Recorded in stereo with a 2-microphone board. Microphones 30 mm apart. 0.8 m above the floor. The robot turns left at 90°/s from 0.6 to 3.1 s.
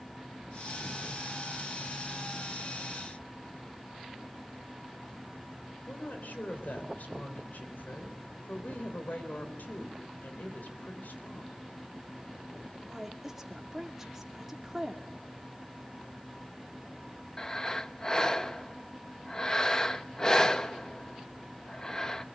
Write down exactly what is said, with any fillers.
We're not sure of that, responded Jim Fred, but we have a right arm too, and it is pretty strong. Why, it's got branches, I declare.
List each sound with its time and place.
5.9 s a woman speaking: 75° left (ahead or behind), 4 m
12.8 s a woman speaking: 15° right (ahead or behind), 2 m
17.4 s breathing: 20° left (ahead or behind), 0.7 m